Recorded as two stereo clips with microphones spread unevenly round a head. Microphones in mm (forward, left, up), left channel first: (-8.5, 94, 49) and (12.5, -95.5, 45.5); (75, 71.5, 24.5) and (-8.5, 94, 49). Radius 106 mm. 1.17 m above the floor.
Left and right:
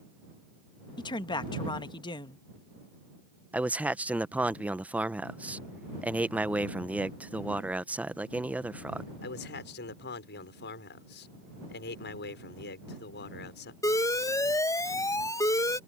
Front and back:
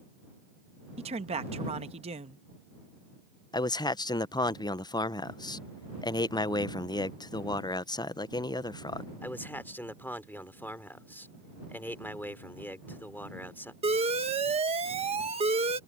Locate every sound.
1.0 s a man speaking: 165° left
3.5 s a man speaking: straight ahead
9.2 s a man speaking: 55° left
13.8 s an alarm: 170° left